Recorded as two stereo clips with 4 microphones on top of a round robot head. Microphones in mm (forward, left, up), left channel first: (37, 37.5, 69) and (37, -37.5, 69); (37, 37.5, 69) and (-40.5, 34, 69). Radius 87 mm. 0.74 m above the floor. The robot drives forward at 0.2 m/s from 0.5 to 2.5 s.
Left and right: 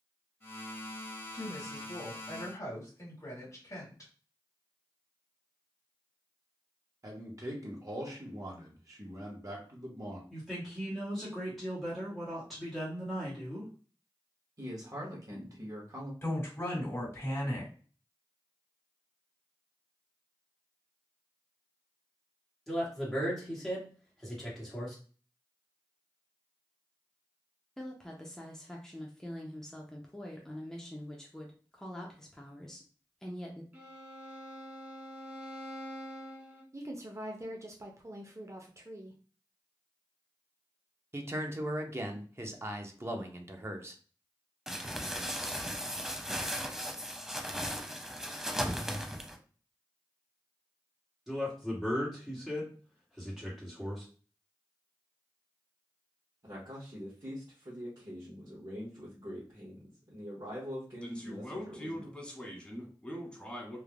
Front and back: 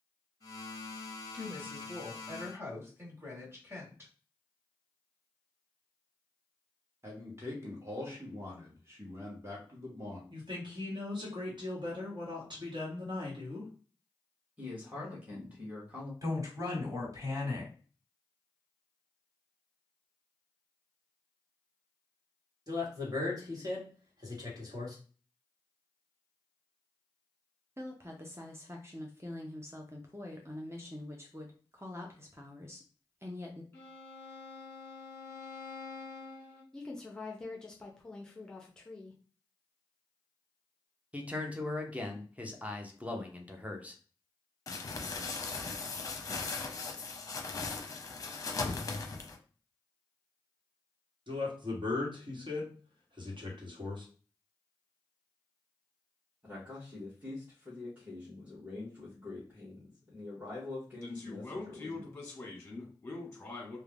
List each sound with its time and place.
1.3 s a woman speaking: 120° left, 1.4 m; by 4.1 s 130° left, 1.5 m
7.0 s a man speaking: 125° right, 1.0 m
10.3 s a woman speaking: straight behind, 1.0 m
14.6 s a man speaking: 110° right, 1.2 m
16.2 s a woman speaking: 145° left, 1.9 m
22.7 s a man speaking: straight behind, 1.3 m
27.8 s a woman speaking: 170° left, 0.5 m
33.7 s a violin: 50° right, 1.2 m
36.7 s a woman speaking: 70° right, 0.5 m
41.1 s a man speaking: 115° right, 0.6 m
44.7 s crumpling: 10° right, 0.6 m
51.3 s a man speaking: 175° right, 1.0 m
56.4 s a man speaking: 110° right, 1.1 m
61.0 s a man speaking: 35° left, 1.1 m